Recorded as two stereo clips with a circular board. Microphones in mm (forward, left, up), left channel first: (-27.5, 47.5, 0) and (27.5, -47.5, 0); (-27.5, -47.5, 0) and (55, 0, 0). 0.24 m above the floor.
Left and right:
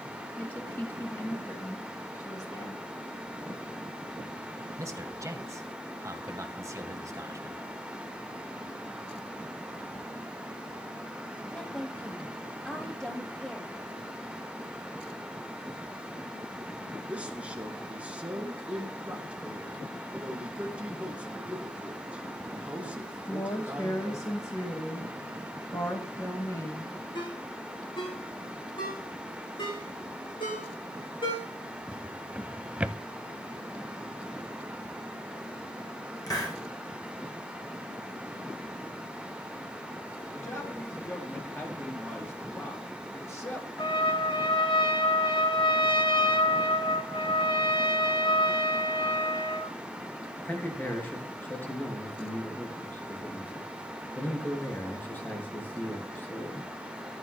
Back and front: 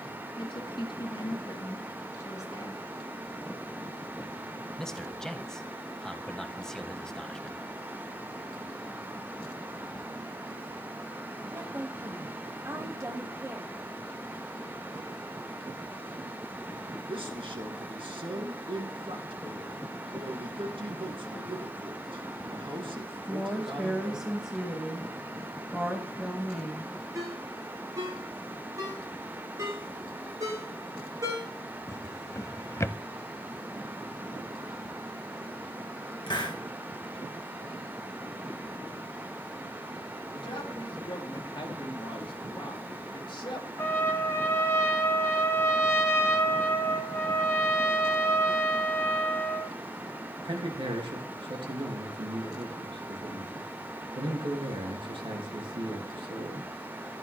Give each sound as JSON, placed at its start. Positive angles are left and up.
{"t": 0.4, "sound": "a woman speaking", "azimuth_deg": -165, "distance_m": 3.0}
{"t": 4.8, "sound": "a man speaking", "azimuth_deg": -75, "distance_m": 1.4}
{"t": 11.5, "sound": "a woman speaking", "azimuth_deg": 45, "distance_m": 1.2}
{"t": 17.1, "sound": "a man speaking", "azimuth_deg": 15, "distance_m": 2.5}
{"t": 23.3, "sound": "a woman speaking", "azimuth_deg": 105, "distance_m": 1.6}
{"t": 27.1, "sound": "a ringtone", "azimuth_deg": 80, "distance_m": 7.0}
{"t": 31.9, "sound": "a drawer", "azimuth_deg": -130, "distance_m": 0.5}
{"t": 36.3, "sound": "a hiss", "azimuth_deg": 175, "distance_m": 3.0}
{"t": 40.3, "sound": "a man speaking", "azimuth_deg": -175, "distance_m": 3.5}
{"t": 43.8, "sound": "a trumpet", "azimuth_deg": 150, "distance_m": 1.7}
{"t": 50.4, "sound": "a man speaking", "azimuth_deg": 50, "distance_m": 3.0}